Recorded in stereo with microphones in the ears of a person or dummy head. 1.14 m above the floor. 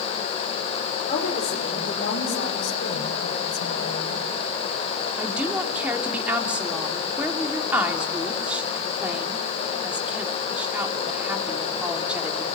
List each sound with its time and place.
1.1 s a woman speaking: 40° left (ahead or behind), 4 m; by 4.2 s 80° left, 5 m
5.2 s a woman speaking: 5° right (ahead or behind), 3 m